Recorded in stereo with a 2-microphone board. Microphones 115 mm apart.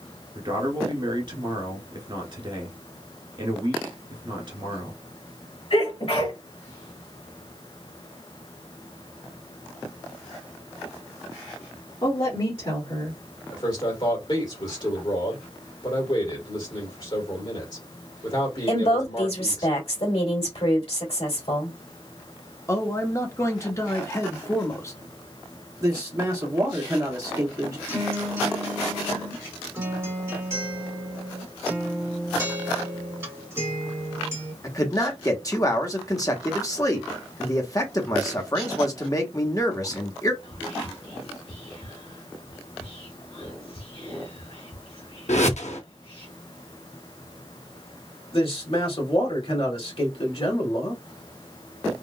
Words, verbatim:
Your daughter will be married tomorrow, if not today. In a week, if not tomorrow. Oh, let me tell her. At first I thought Bates was still abroad, but I waited, listening for several minutes, without being In both these respects, the meetings proved successful. Oh, I'm not going to dive head foremost. This mass of water cannot escape the... I could not get two hours of consecutive sleep, and the effect of my sufferings was to make me nervous and ir... This mass of water cannot escape the general law.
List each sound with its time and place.
0.3 s a man speaking: 45° right (ahead or behind), 1.5 m
5.7 s a sneeze: 55° left (ahead or behind), 1.6 m
12.0 s a woman speaking: 50° left (ahead or behind), 1.6 m
13.5 s a man speaking: 40° left (ahead or behind), 1.9 m
18.7 s a woman speaking: 55° left (ahead or behind), 2 m
22.7 s a man speaking: 25° left (ahead or behind), 0.8 m
25.8 s a man speaking: 30° right (ahead or behind), 1.3 m
27.9 s a guitar: 25° right (ahead or behind), 1.7 m
34.6 s a man speaking: 30° left (ahead or behind), 0.9 m
40.4 s whispering: 55° left (ahead or behind), 2 m
45.3 s a whoosh: 80° left, 0.7 m
48.3 s a man speaking: 55° left (ahead or behind), 1.9 m